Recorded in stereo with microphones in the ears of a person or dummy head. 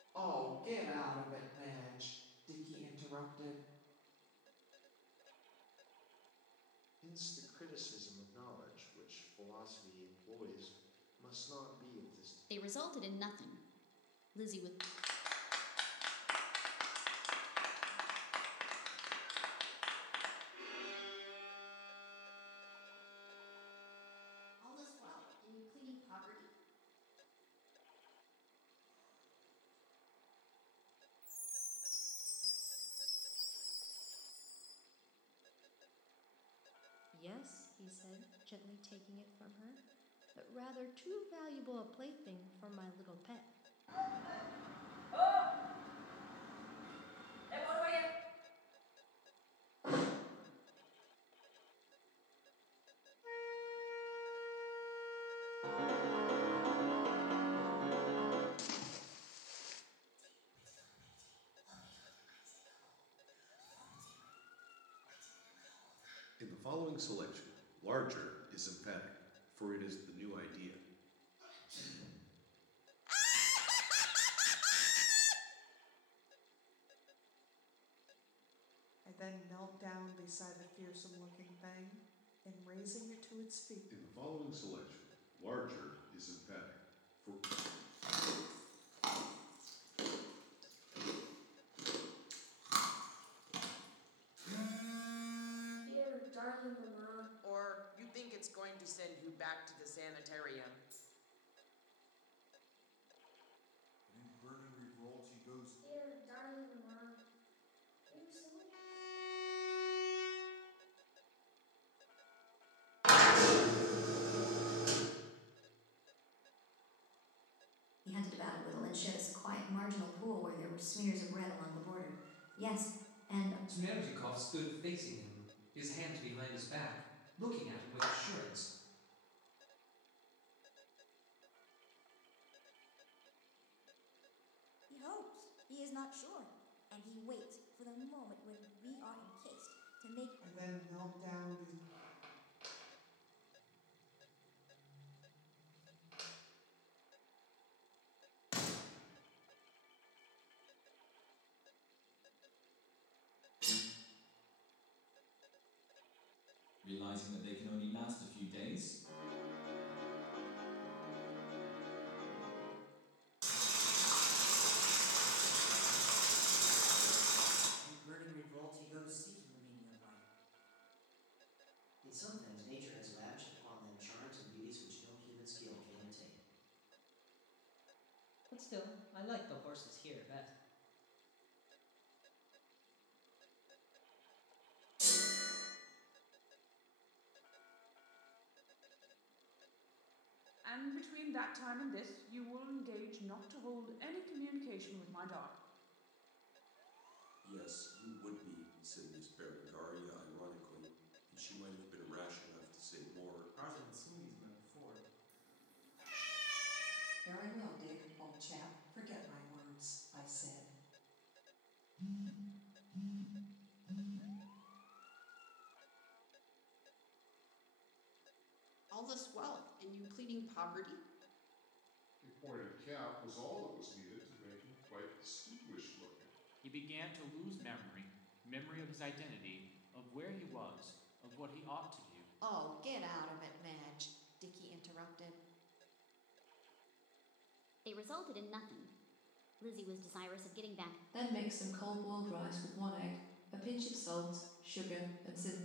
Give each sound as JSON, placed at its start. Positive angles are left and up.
{"t": 0.1, "sound": "a woman speaking", "side_deg": -10, "distance_m": 2.5}
{"t": 7.0, "sound": "a man speaking", "side_deg": 10, "distance_m": 1.3}
{"t": 12.5, "sound": "a woman speaking", "side_deg": 40, "distance_m": 0.5}
{"t": 14.8, "sound": "a clap", "side_deg": 5, "distance_m": 1.0}
{"t": 20.5, "sound": "a violin", "side_deg": -70, "distance_m": 3.5}
{"t": 24.6, "sound": "a woman speaking", "side_deg": -25, "distance_m": 2.5}
{"t": 31.2, "sound": "a chime", "side_deg": -5, "distance_m": 1.5}
{"t": 37.1, "sound": "a woman speaking", "side_deg": 0, "distance_m": 0.5}
{"t": 43.9, "sound": "a shout", "side_deg": -10, "distance_m": 2.0}
{"t": 49.8, "sound": "a thud", "side_deg": -20, "distance_m": 2.5}
{"t": 53.2, "sound": "a flute", "side_deg": 20, "distance_m": 1.1}
{"t": 55.6, "sound": "a piano", "side_deg": -30, "distance_m": 0.6}
{"t": 58.6, "sound": "a splash", "side_deg": 55, "distance_m": 0.6}
{"t": 60.2, "sound": "whispering", "side_deg": -20, "distance_m": 2.5}
{"t": 66.4, "sound": "a man speaking", "side_deg": -55, "distance_m": 0.9}
{"t": 71.4, "sound": "a sneeze", "side_deg": -70, "distance_m": 3.0}
{"t": 73.1, "sound": "laughter", "side_deg": 70, "distance_m": 0.5}
{"t": 79.0, "sound": "a woman speaking", "side_deg": 15, "distance_m": 0.9}
{"t": 83.9, "sound": "a man speaking", "side_deg": 15, "distance_m": 2.5}
{"t": 87.4, "sound": "chewing", "side_deg": -60, "distance_m": 0.9}
{"t": 94.4, "sound": "a phone buzzing", "side_deg": -75, "distance_m": 2.0}
{"t": 95.9, "sound": "a woman speaking", "side_deg": -75, "distance_m": 3.0}
{"t": 97.4, "sound": "a woman speaking", "side_deg": 75, "distance_m": 0.7}
{"t": 100.9, "sound": "a dropped coin", "side_deg": -10, "distance_m": 2.0}
{"t": 104.1, "sound": "a man speaking", "side_deg": 35, "distance_m": 1.1}
{"t": 105.8, "sound": "a woman speaking", "side_deg": 0, "distance_m": 2.0}
{"t": 108.7, "sound": "a violin", "side_deg": 70, "distance_m": 0.7}
{"t": 113.0, "sound": "a drill", "side_deg": -75, "distance_m": 1.8}
{"t": 118.0, "sound": "a woman speaking", "side_deg": 25, "distance_m": 1.7}
{"t": 123.7, "sound": "a man speaking", "side_deg": -60, "distance_m": 1.7}
{"t": 128.0, "sound": "a clap", "side_deg": -80, "distance_m": 1.6}
{"t": 134.9, "sound": "a woman speaking", "side_deg": 55, "distance_m": 0.6}
{"t": 140.4, "sound": "a woman speaking", "side_deg": -35, "distance_m": 3.0}
{"t": 141.8, "sound": "a squeak", "side_deg": -40, "distance_m": 2.5}
{"t": 148.5, "sound": "an explosion", "side_deg": 25, "distance_m": 1.2}
{"t": 153.6, "sound": "a guitar", "side_deg": -60, "distance_m": 1.3}
{"t": 156.8, "sound": "a man speaking", "side_deg": 40, "distance_m": 1.7}
{"t": 159.0, "sound": "a piano", "side_deg": -45, "distance_m": 2.5}
{"t": 163.4, "sound": "boiling", "side_deg": -75, "distance_m": 1.4}
{"t": 167.8, "sound": "a man speaking", "side_deg": -60, "distance_m": 1.6}
{"t": 172.0, "sound": "a man speaking", "side_deg": -65, "distance_m": 3.5}
{"t": 178.5, "sound": "a man speaking", "side_deg": 45, "distance_m": 0.6}
{"t": 185.0, "sound": "a chime", "side_deg": -65, "distance_m": 2.0}
{"t": 190.6, "sound": "a woman speaking", "side_deg": -20, "distance_m": 0.7}
{"t": 197.4, "sound": "a man speaking", "side_deg": -85, "distance_m": 1.3}
{"t": 203.6, "sound": "a man speaking", "side_deg": -80, "distance_m": 1.6}
{"t": 205.3, "sound": "a cat meowing", "side_deg": -60, "distance_m": 1.8}
{"t": 207.2, "sound": "a woman speaking", "side_deg": -30, "distance_m": 2.0}
{"t": 212.0, "sound": "a phone buzzing", "side_deg": -40, "distance_m": 2.5}
{"t": 218.9, "sound": "a woman speaking", "side_deg": 55, "distance_m": 0.8}
{"t": 222.2, "sound": "a man speaking", "side_deg": 10, "distance_m": 2.5}
{"t": 226.6, "sound": "a man speaking", "side_deg": 10, "distance_m": 0.9}
{"t": 232.4, "sound": "a woman speaking", "side_deg": -50, "distance_m": 0.8}
{"t": 237.8, "sound": "a woman speaking", "side_deg": -5, "distance_m": 0.6}
{"t": 241.1, "sound": "a woman speaking", "side_deg": -5, "distance_m": 1.2}